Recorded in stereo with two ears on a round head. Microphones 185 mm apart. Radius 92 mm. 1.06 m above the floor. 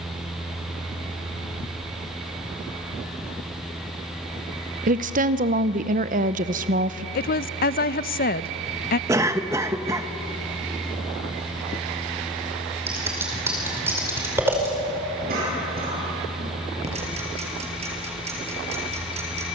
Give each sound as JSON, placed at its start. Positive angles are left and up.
{"t": 4.9, "sound": "a woman speaking", "side_deg": -40, "distance_m": 0.7}
{"t": 7.2, "sound": "a woman speaking", "side_deg": 45, "distance_m": 0.5}
{"t": 9.1, "sound": "a cough", "side_deg": -15, "distance_m": 1.1}
{"t": 12.9, "sound": "scissors", "side_deg": -10, "distance_m": 5.0}
{"t": 15.3, "sound": "a cough", "side_deg": -50, "distance_m": 9.5}
{"t": 16.8, "sound": "ticking", "side_deg": -30, "distance_m": 6.5}